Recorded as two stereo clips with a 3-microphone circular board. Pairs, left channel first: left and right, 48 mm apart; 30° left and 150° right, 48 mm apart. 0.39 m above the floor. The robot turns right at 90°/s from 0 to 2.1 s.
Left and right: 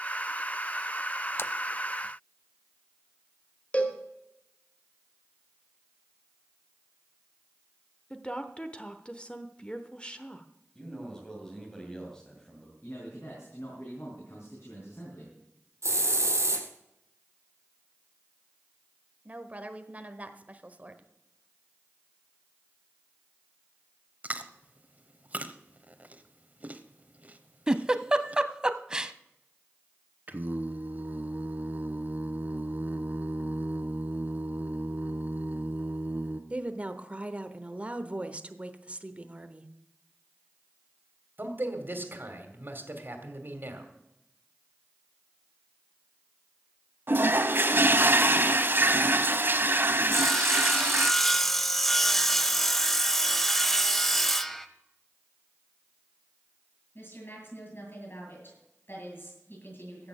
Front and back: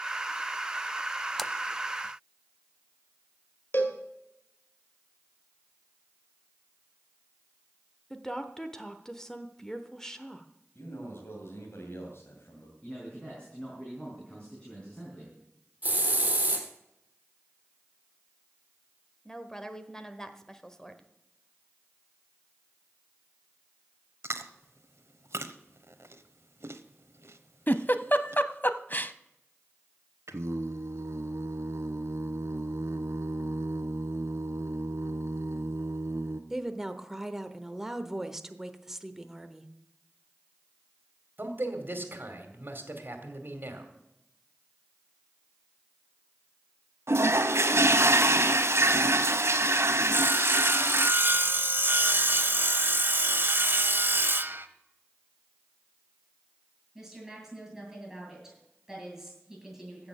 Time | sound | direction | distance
1.4 | a splash | 120° left | 0.6 m
3.7 | a cowbell | 40° left | 1.7 m
8.1 | a woman speaking | 90° left | 0.9 m
10.8 | a man speaking | 15° left | 2.5 m
12.8 | a man speaking | 100° left | 4.5 m
15.8 | a hiss | 90° right | 3 m
19.2 | a woman speaking | 45° right | 1.1 m
24.2 | chewing | 145° right | 0.9 m
27.7 | a giggle | 20° right | 0.6 m
30.3 | singing | 140° right | 1.0 m
36.5 | a woman speaking | 75° right | 0.9 m
41.4 | a man speaking | 120° right | 2.5 m
47.1 | a toilet flushing | 130° right | 0.8 m
50.1 | sawing | 175° left | 0.8 m
57.0 | a woman speaking | 130° left | 8 m